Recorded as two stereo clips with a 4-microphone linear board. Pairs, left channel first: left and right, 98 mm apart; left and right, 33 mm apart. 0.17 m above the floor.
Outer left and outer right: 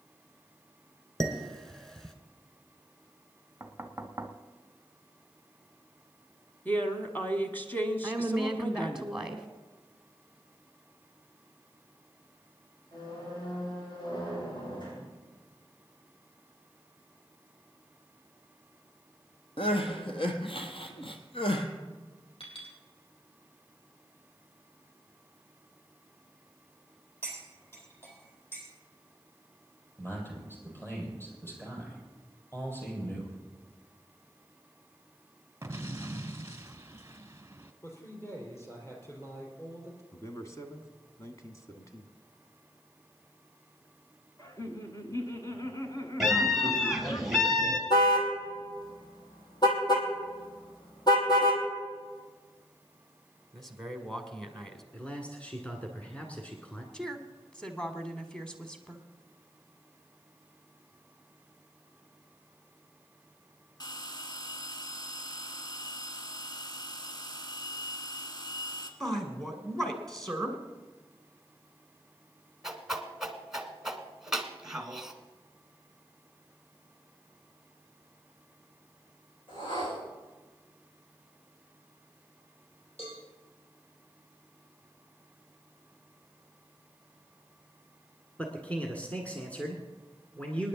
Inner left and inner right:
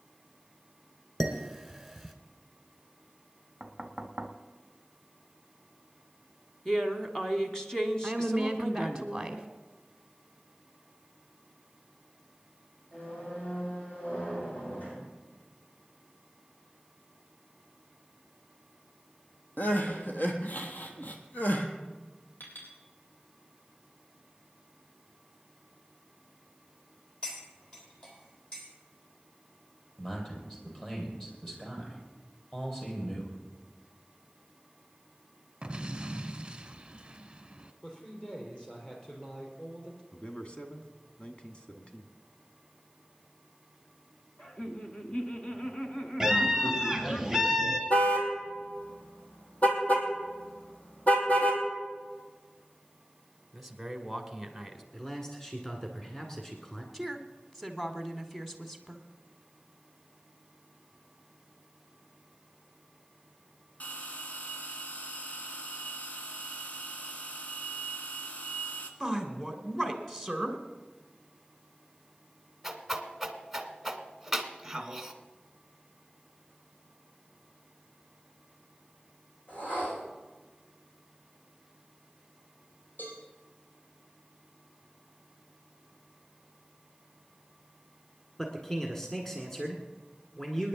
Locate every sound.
1.2 s dishes clattering: 5° left (ahead or behind), 1.4 m
3.6 s knocking: 20° right (ahead or behind), 0.9 m
6.7 s a woman speaking: 20° left (ahead or behind), 1.2 m
8.0 s a woman speaking: 5° right (ahead or behind), 1.0 m
12.9 s a squeak: 55° left (ahead or behind), 7 m
19.6 s crying: 65° left (ahead or behind), 1.6 m
22.4 s a clink: 75° left (ahead or behind), 4 m
27.2 s cutlery clinking: 25° left (ahead or behind), 4 m
30.0 s a man speaking: 20° left (ahead or behind), 5 m
35.6 s an explosion: 25° right (ahead or behind), 0.8 m
37.8 s a man speaking: 30° left (ahead or behind), 4.5 m
40.1 s a man speaking: 35° left (ahead or behind), 1.2 m
44.4 s laughter: 35° left (ahead or behind), 1.5 m
46.2 s a scream: 5° right (ahead or behind), 3 m
47.9 s a car horn: 45° left (ahead or behind), 2.5 m
53.5 s a man speaking: 5° left (ahead or behind), 1.6 m
54.9 s a man speaking: 15° left (ahead or behind), 1.8 m
56.9 s a woman speaking: 10° left (ahead or behind), 1.1 m
63.8 s a bell: 45° left (ahead or behind), 1.4 m
69.0 s a woman speaking: 5° left (ahead or behind), 1.5 m
72.6 s a whoosh: 5° right (ahead or behind), 1.1 m
79.5 s a whoosh: 60° left (ahead or behind), 6 m
83.0 s a cowbell: 75° left (ahead or behind), 5.5 m
88.4 s a man speaking: 15° left (ahead or behind), 1.5 m